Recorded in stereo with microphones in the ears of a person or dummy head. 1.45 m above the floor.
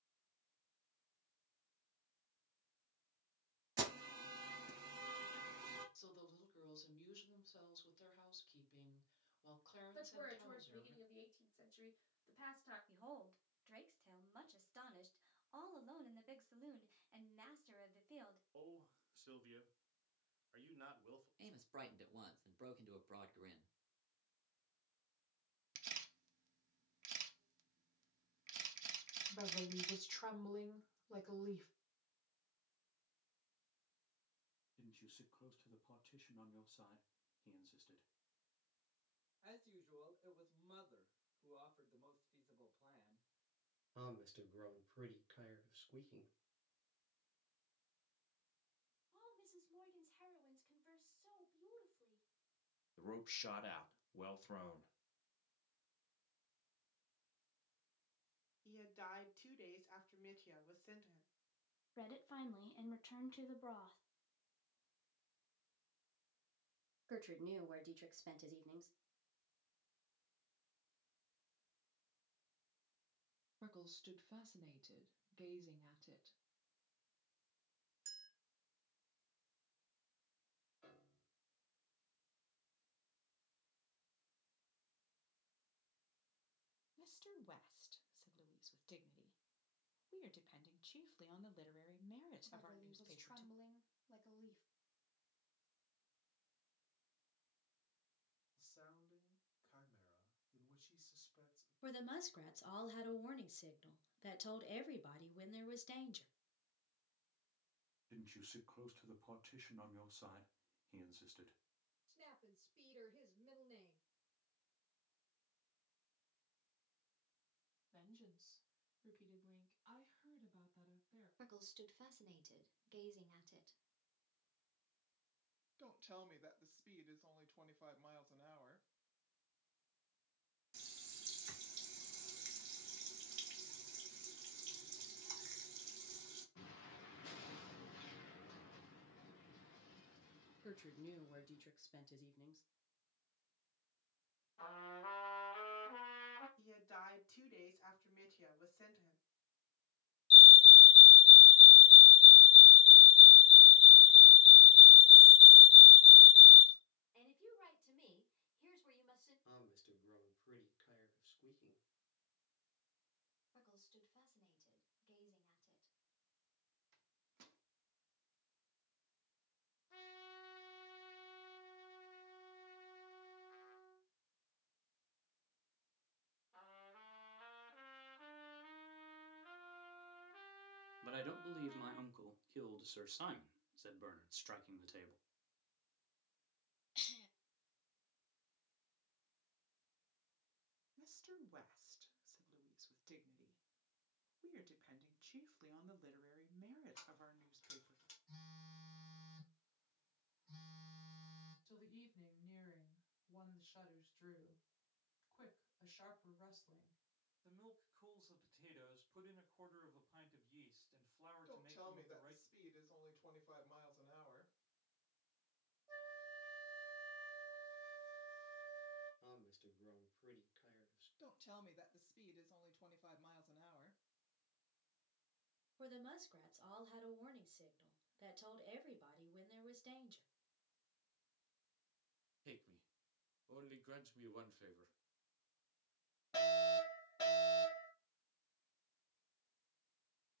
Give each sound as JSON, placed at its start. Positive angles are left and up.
{"t": 3.8, "sound": "an alarm", "side_deg": -25, "distance_m": 0.7}
{"t": 6.0, "sound": "a woman speaking", "side_deg": 60, "distance_m": 1.6}
{"t": 9.9, "sound": "a woman speaking", "side_deg": 35, "distance_m": 2.0}
{"t": 12.9, "sound": "a woman speaking", "side_deg": -5, "distance_m": 1.0}
{"t": 18.5, "sound": "a man speaking", "side_deg": -75, "distance_m": 0.7}
{"t": 21.4, "sound": "a man speaking", "side_deg": -40, "distance_m": 0.7}
{"t": 25.8, "sound": "a camera shutter", "side_deg": -45, "distance_m": 0.6}
{"t": 29.3, "sound": "a woman speaking", "side_deg": 5, "distance_m": 1.9}
{"t": 34.8, "sound": "a man speaking", "side_deg": 40, "distance_m": 1.0}
{"t": 39.4, "sound": "a man speaking", "side_deg": -25, "distance_m": 1.8}
{"t": 44.0, "sound": "a man speaking", "side_deg": -35, "distance_m": 1.1}
{"t": 49.1, "sound": "a woman speaking", "side_deg": 10, "distance_m": 2.0}
{"t": 53.0, "sound": "a man speaking", "side_deg": 60, "distance_m": 0.7}
{"t": 58.6, "sound": "a woman speaking", "side_deg": 15, "distance_m": 1.1}
{"t": 62.0, "sound": "a woman speaking", "side_deg": 25, "distance_m": 0.6}
{"t": 67.1, "sound": "a woman speaking", "side_deg": -70, "distance_m": 0.6}
{"t": 73.6, "sound": "a woman speaking", "side_deg": -25, "distance_m": 0.6}
{"t": 78.0, "sound": "a clink", "side_deg": -35, "distance_m": 0.8}
{"t": 80.8, "sound": "a piano", "side_deg": 5, "distance_m": 1.5}
{"t": 87.0, "sound": "a woman speaking", "side_deg": 30, "distance_m": 0.6}
{"t": 92.5, "sound": "a woman speaking", "side_deg": 20, "distance_m": 1.0}
{"t": 98.6, "sound": "a man speaking", "side_deg": 35, "distance_m": 1.9}
{"t": 101.8, "sound": "a woman speaking", "side_deg": 40, "distance_m": 0.8}
{"t": 108.1, "sound": "a man speaking", "side_deg": -10, "distance_m": 0.8}
{"t": 112.1, "sound": "a woman speaking", "side_deg": -30, "distance_m": 2.0}
{"t": 117.9, "sound": "a woman speaking", "side_deg": 10, "distance_m": 2.0}
{"t": 119.8, "sound": "a woman speaking", "side_deg": -25, "distance_m": 2.0}
{"t": 121.4, "sound": "a woman speaking", "side_deg": -60, "distance_m": 0.7}
{"t": 125.8, "sound": "a woman speaking", "side_deg": -10, "distance_m": 0.7}
{"t": 130.7, "sound": "a running tap", "side_deg": -60, "distance_m": 0.9}
{"t": 136.6, "sound": "an explosion", "side_deg": 60, "distance_m": 0.7}
{"t": 140.6, "sound": "a woman speaking", "side_deg": 15, "distance_m": 0.6}
{"t": 144.6, "sound": "a trumpet", "side_deg": 35, "distance_m": 0.9}
{"t": 146.6, "sound": "a woman speaking", "side_deg": 25, "distance_m": 2.5}
{"t": 150.3, "sound": "a fire alarm", "side_deg": 20, "distance_m": 0.8}
{"t": 157.1, "sound": "a woman speaking", "side_deg": 0, "distance_m": 1.9}
{"t": 159.4, "sound": "a man speaking", "side_deg": 85, "distance_m": 1.2}
{"t": 163.5, "sound": "a woman speaking", "side_deg": 35, "distance_m": 2.0}
{"t": 166.9, "sound": "a microwave", "side_deg": -60, "distance_m": 0.6}
{"t": 169.9, "sound": "a trumpet", "side_deg": 45, "distance_m": 1.0}
{"t": 176.5, "sound": "a trumpet", "side_deg": -5, "distance_m": 1.2}
{"t": 181.0, "sound": "a man speaking", "side_deg": -60, "distance_m": 0.6}
{"t": 186.9, "sound": "a cough", "side_deg": 25, "distance_m": 0.6}
{"t": 191.0, "sound": "a woman speaking", "side_deg": -55, "distance_m": 0.7}
{"t": 196.9, "sound": "keys jangling", "side_deg": 35, "distance_m": 0.9}
{"t": 198.3, "sound": "a phone buzzing", "side_deg": 5, "distance_m": 2.0}
{"t": 201.7, "sound": "a woman speaking", "side_deg": 30, "distance_m": 2.5}
{"t": 207.4, "sound": "a man speaking", "side_deg": -15, "distance_m": 1.0}
{"t": 211.4, "sound": "a woman speaking", "side_deg": 35, "distance_m": 2.5}
{"t": 215.9, "sound": "a flute", "side_deg": -15, "distance_m": 0.7}
{"t": 219.2, "sound": "a man speaking", "side_deg": 40, "distance_m": 1.3}
{"t": 221.2, "sound": "a woman speaking", "side_deg": 30, "distance_m": 0.6}
{"t": 225.8, "sound": "a woman speaking", "side_deg": -30, "distance_m": 1.1}
{"t": 232.4, "sound": "a man speaking", "side_deg": -80, "distance_m": 0.7}
{"t": 236.3, "sound": "a fire alarm", "side_deg": 30, "distance_m": 2.5}